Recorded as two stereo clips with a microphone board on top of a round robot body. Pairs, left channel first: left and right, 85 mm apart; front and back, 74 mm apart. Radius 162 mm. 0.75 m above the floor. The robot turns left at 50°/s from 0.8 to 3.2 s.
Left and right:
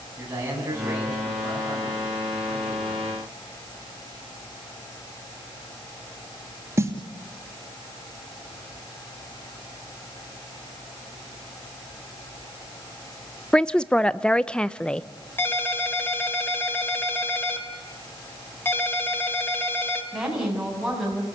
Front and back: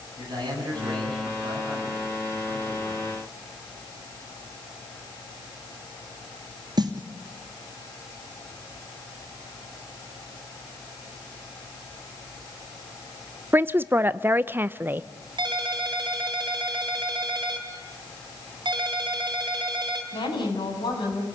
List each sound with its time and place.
0.2 s a man speaking: 155° right, 9 m; by 3.1 s 90° left, 9 m
6.8 s a snare drum: 150° right, 2.5 m
13.5 s a man speaking: 160° left, 0.9 m
15.4 s a ringtone: 155° left, 2 m
20.1 s a woman speaking: 5° right, 7 m